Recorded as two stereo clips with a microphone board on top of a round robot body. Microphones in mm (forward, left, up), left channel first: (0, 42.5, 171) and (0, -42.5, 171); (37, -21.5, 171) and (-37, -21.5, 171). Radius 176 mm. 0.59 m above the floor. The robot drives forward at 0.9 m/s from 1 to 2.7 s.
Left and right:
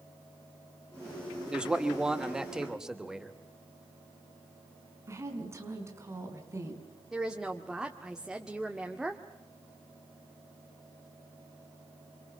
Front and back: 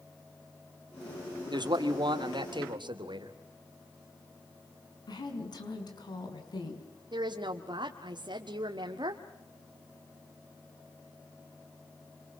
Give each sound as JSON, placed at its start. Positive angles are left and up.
{"t": 1.5, "sound": "a man speaking", "azimuth_deg": -170, "distance_m": 2.0}
{"t": 5.1, "sound": "a woman speaking", "azimuth_deg": -30, "distance_m": 6.5}
{"t": 7.1, "sound": "a woman speaking", "azimuth_deg": -170, "distance_m": 1.9}